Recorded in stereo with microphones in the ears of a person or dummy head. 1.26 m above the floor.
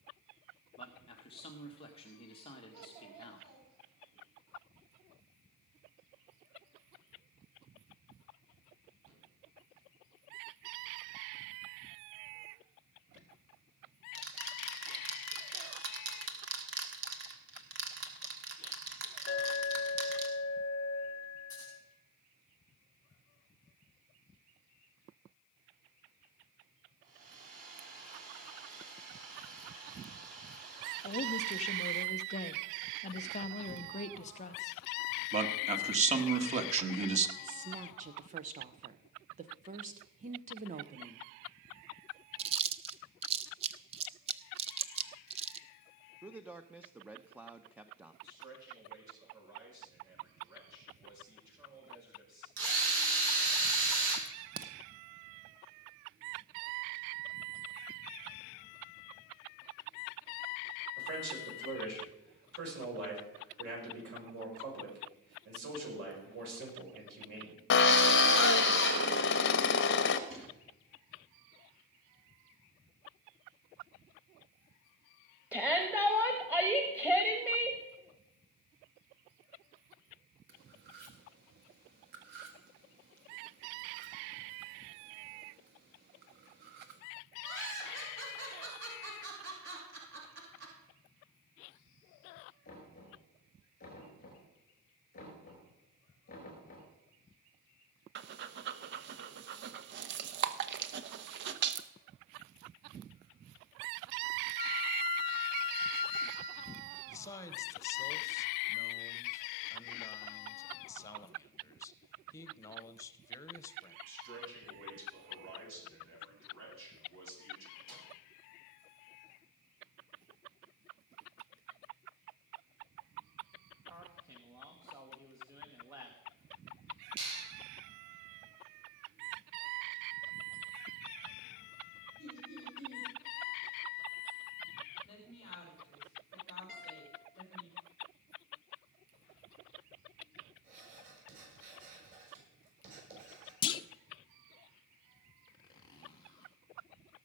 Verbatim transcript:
But after some reflection, he decided to speak out. Old Mister Shimoda is dead, and his family are in great distress. But after some reflection, he just snatched at the first offer, the first hint of an opening. Through the darkness, the red cloud kept on. Stretching away to the horizon in every direction was the eternal desert of friendship to flourish, personal life would have to become more public, and social life more simple and humane. Ten dollars? Are you kidding me? Besides the sylphs, gnomes, undines, and salamanders, he acknowledged various French. Stretching away to the horizon in every direction was the Ark came along, saw what he was doing, and left. Let me out of this, for God's sake. Let me.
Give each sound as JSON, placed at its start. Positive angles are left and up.
{"t": 0.8, "sound": "a man speaking", "side_deg": 35, "distance_m": 1.7}
{"t": 2.7, "sound": "a child speaking", "side_deg": -60, "distance_m": 5.5}
{"t": 9.1, "sound": "a cupboard door", "side_deg": -45, "distance_m": 8.0}
{"t": 13.1, "sound": "ticking", "side_deg": -65, "distance_m": 1.5}
{"t": 19.3, "sound": "an alarm", "side_deg": 55, "distance_m": 1.8}
{"t": 21.5, "sound": "scissors", "side_deg": 20, "distance_m": 4.0}
{"t": 27.0, "sound": "a hair dryer", "side_deg": -50, "distance_m": 3.0}
{"t": 31.0, "sound": "a woman speaking", "side_deg": 40, "distance_m": 0.6}
{"t": 35.3, "sound": "a man speaking", "side_deg": -40, "distance_m": 1.4}
{"t": 37.4, "sound": "a woman speaking", "side_deg": -35, "distance_m": 0.8}
{"t": 42.4, "sound": "chewing", "side_deg": -35, "distance_m": 0.7}
{"t": 46.2, "sound": "a man speaking", "side_deg": -10, "distance_m": 0.6}
{"t": 48.2, "sound": "a man speaking", "side_deg": -15, "distance_m": 6.0}
{"t": 52.6, "sound": "a drill", "side_deg": -75, "distance_m": 7.5}
{"t": 54.2, "sound": "a crack", "side_deg": -40, "distance_m": 0.6}
{"t": 61.0, "sound": "a man speaking", "side_deg": -70, "distance_m": 6.5}
{"t": 67.7, "sound": "a drill", "side_deg": 65, "distance_m": 0.9}
{"t": 70.3, "sound": "a thud", "side_deg": -75, "distance_m": 8.0}
{"t": 75.5, "sound": "a shout", "side_deg": -10, "distance_m": 1.2}
{"t": 80.5, "sound": "cutlery clinking", "side_deg": -55, "distance_m": 1.3}
{"t": 87.4, "sound": "laughter", "side_deg": -70, "distance_m": 3.0}
{"t": 92.7, "sound": "knocking", "side_deg": 45, "distance_m": 4.5}
{"t": 98.2, "sound": "breathing", "side_deg": -65, "distance_m": 0.8}
{"t": 104.6, "sound": "a flute", "side_deg": 30, "distance_m": 0.5}
{"t": 107.1, "sound": "a man speaking", "side_deg": 20, "distance_m": 0.9}
{"t": 114.1, "sound": "a man speaking", "side_deg": -85, "distance_m": 7.0}
{"t": 117.9, "sound": "a microwave", "side_deg": -70, "distance_m": 8.5}
{"t": 123.9, "sound": "a man speaking", "side_deg": -10, "distance_m": 2.0}
{"t": 127.2, "sound": "a clap", "side_deg": -35, "distance_m": 7.0}
{"t": 132.2, "sound": "laughter", "side_deg": -60, "distance_m": 6.0}
{"t": 135.1, "sound": "a woman speaking", "side_deg": 40, "distance_m": 2.5}
{"t": 136.7, "sound": "a guitar", "side_deg": -5, "distance_m": 6.0}
{"t": 140.6, "sound": "writing", "side_deg": -50, "distance_m": 6.5}
{"t": 143.6, "sound": "a clunk", "side_deg": 30, "distance_m": 0.5}
{"t": 145.5, "sound": "a zipper", "side_deg": 25, "distance_m": 1.0}